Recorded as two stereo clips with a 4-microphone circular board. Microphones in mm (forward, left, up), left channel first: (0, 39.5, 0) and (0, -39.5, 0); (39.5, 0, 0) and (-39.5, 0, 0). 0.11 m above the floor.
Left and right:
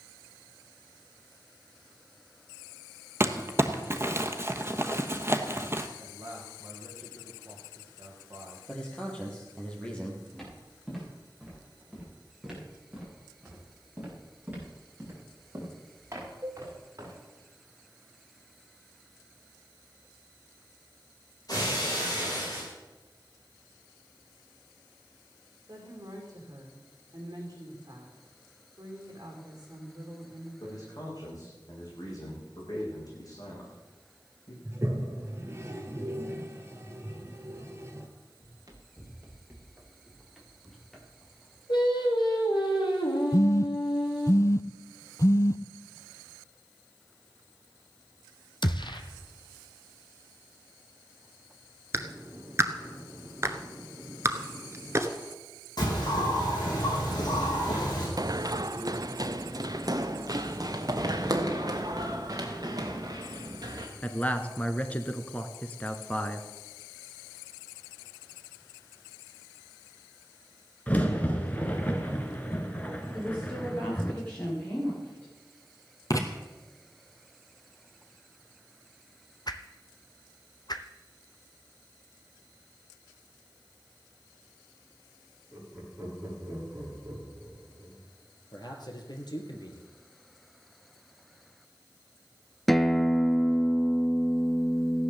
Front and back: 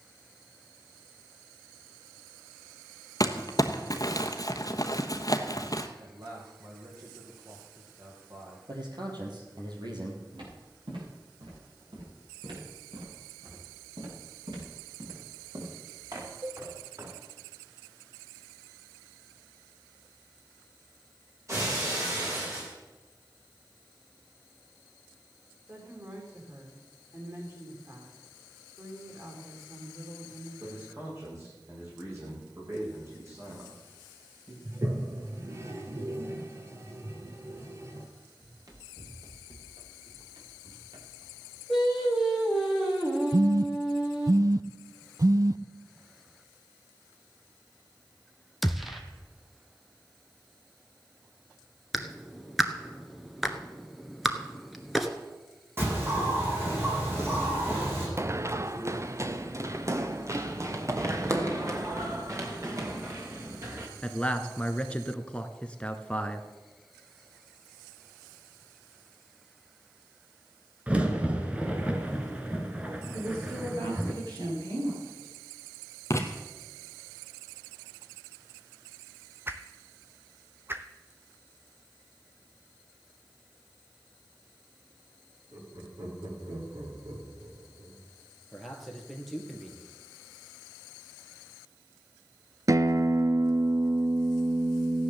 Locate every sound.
3.2 s crumpling: 35° right, 1.3 m
6.0 s a man speaking: 150° right, 5.5 m
8.7 s a man speaking: 165° left, 3.5 m
10.3 s footsteps: 175° left, 9.5 m; by 17.1 s 135° right, 7.5 m
16.4 s a cowbell: 140° right, 4 m
21.5 s breaking glass: 130° left, 8.5 m
25.7 s a woman speaking: 130° right, 6 m
30.6 s a man speaking: 130° left, 8 m
34.6 s a toilet flushing: 135° right, 1.6 m
38.4 s running footsteps: 135° right, 3.5 m; by 41.6 s 165° left, 4.5 m
41.7 s singing: 95° left, 3.5 m
43.3 s a phone buzzing: 140° left, 0.6 m
48.6 s a gunshot: 90° left, 1.1 m
51.9 s a clap: 90° right, 1.2 m
55.8 s a bird: 120° left, 5.5 m
58.2 s running footsteps: 125° right, 0.6 m; by 63.9 s 130° right, 4 m
64.0 s a man speaking: 50° left, 1.1 m
70.9 s a crack: 130° left, 1.8 m
73.1 s a woman speaking: 160° left, 8 m
76.1 s writing: 50° left, 1.7 m
79.5 s a whoosh: 120° left, 0.9 m
85.5 s laughter: 165° right, 8 m
88.5 s a man speaking: 90° left, 3 m
92.7 s a guitar: 175° left, 0.8 m